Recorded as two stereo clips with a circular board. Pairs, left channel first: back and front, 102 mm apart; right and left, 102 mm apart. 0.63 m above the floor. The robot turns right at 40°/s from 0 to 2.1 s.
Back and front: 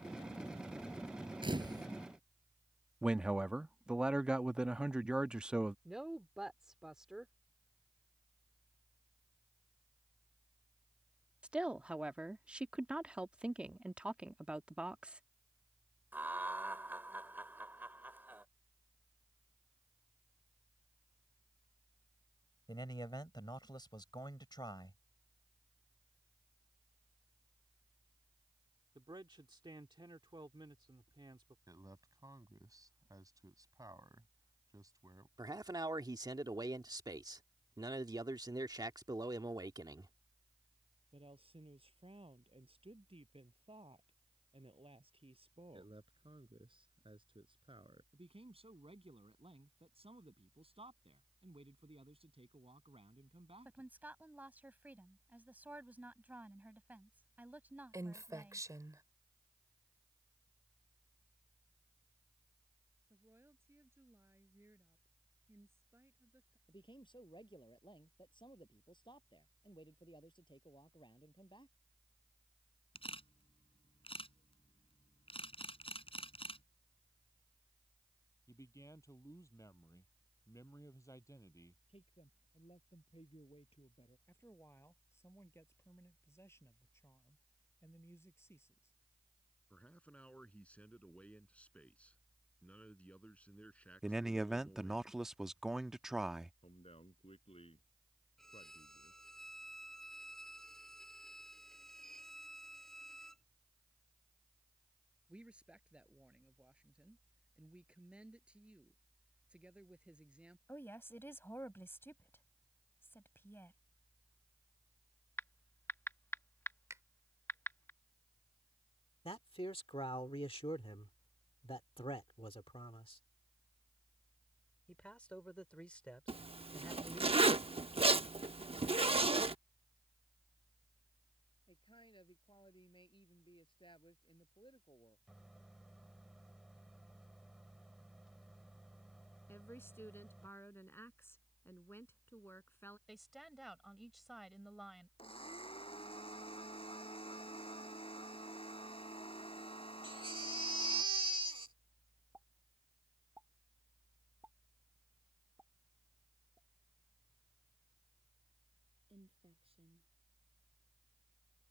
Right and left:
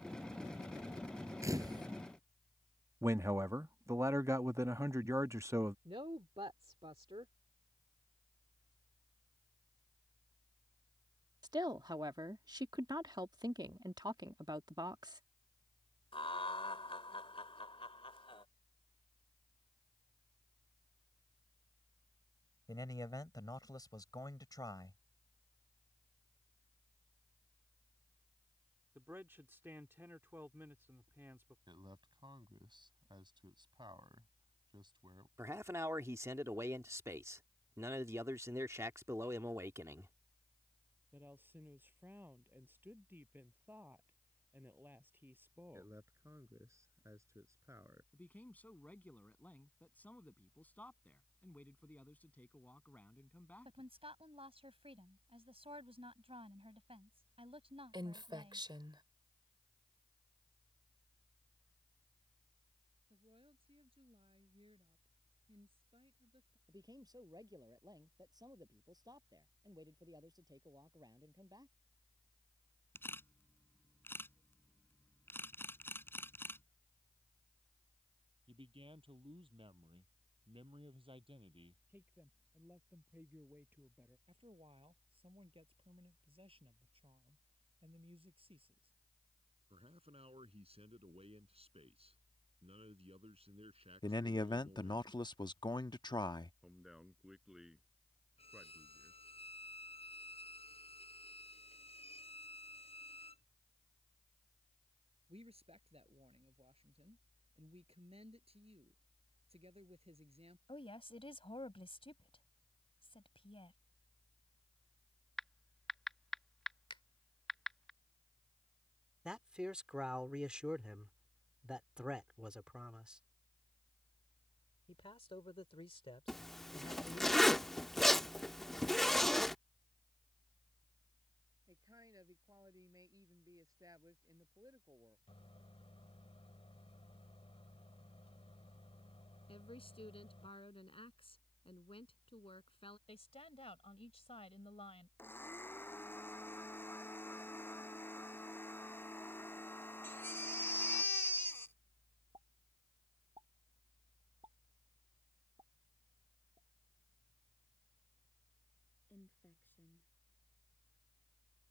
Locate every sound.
1.4 s a camera shutter: 30° left; by 1.9 s 50° left
3.0 s a man speaking: 70° left
5.8 s a woman speaking: 80° left
11.4 s a woman speaking: 70° left
16.1 s laughter: 70° right
22.7 s a man speaking: 140° right
28.9 s a man speaking: 25° left
31.7 s a man speaking: 50° left
35.4 s a man speaking: 35° left
41.1 s a woman speaking: 20° left
45.7 s a man speaking: 30° left
48.1 s a man speaking: 15° right
53.6 s a woman speaking: 70° left
57.9 s a woman speaking: 55° left
63.1 s a woman speaking: 65° left
66.7 s a man speaking: 140° left
73.0 s a camera shutter: 160° right
78.5 s a man speaking: 120° left
81.9 s a man speaking: 160° left
84.3 s a man speaking: 115° left
89.7 s a man speaking: 100° left
94.0 s a man speaking: 85° right
96.6 s a man speaking: 175° left
98.4 s a violin: 95° right
105.3 s a man speaking: 80° left
110.7 s a woman speaking: 115° right
115.4 s typing on a keyboard: 170° right
116.9 s a finger snap: 60° right
119.2 s a man speaking: 170° left
124.9 s a man speaking: 105° right
126.3 s a zipper: 5° right
131.7 s a man speaking: 145° left
135.3 s a microwave: 90° right
139.5 s a woman speaking: 115° right
143.1 s a woman speaking: 90° right
145.2 s a blender: 160° right
150.0 s a baby crying: 25° right
152.3 s a pop: 70° left
159.1 s a woman speaking: 20° right